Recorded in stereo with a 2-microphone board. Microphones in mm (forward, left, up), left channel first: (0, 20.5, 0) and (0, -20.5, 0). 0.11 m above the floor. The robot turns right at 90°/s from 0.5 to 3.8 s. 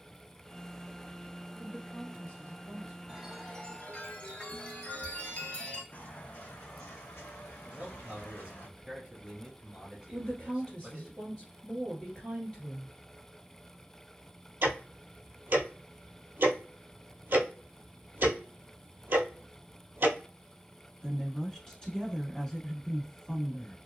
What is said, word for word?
Would the Countess once more be kind to him? Then they rushed together as it had been thunder.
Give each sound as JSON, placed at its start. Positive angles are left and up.
{"t": 1.6, "sound": "a woman speaking", "azimuth_deg": 180, "distance_m": 1.5}
{"t": 3.1, "sound": "a chime", "azimuth_deg": -20, "distance_m": 0.7}
{"t": 5.9, "sound": "footsteps", "side_deg": 45, "distance_m": 1.2}
{"t": 7.7, "sound": "a man speaking", "side_deg": -15, "distance_m": 1.4}
{"t": 10.1, "sound": "a woman speaking", "side_deg": 20, "distance_m": 1.8}
{"t": 14.6, "sound": "ticking", "side_deg": -55, "distance_m": 0.6}
{"t": 21.0, "sound": "a woman speaking", "side_deg": 20, "distance_m": 1.1}